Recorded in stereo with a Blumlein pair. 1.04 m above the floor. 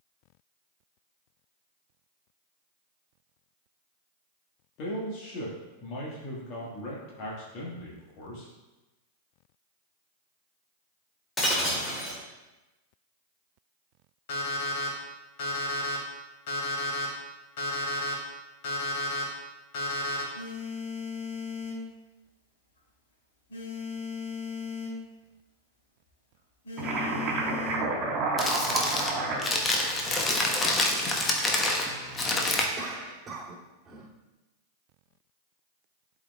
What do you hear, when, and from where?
4.8 s a man speaking: 40° left, 1.5 m
11.4 s breaking glass: 15° left, 2 m
14.3 s an alarm clock: 50° left, 2 m
20.3 s a phone buzzing: 65° left, 2.5 m
26.8 s boiling: 30° right, 2.5 m
28.4 s crumpling: 20° left, 1.0 m
32.8 s a cough: 15° right, 2.5 m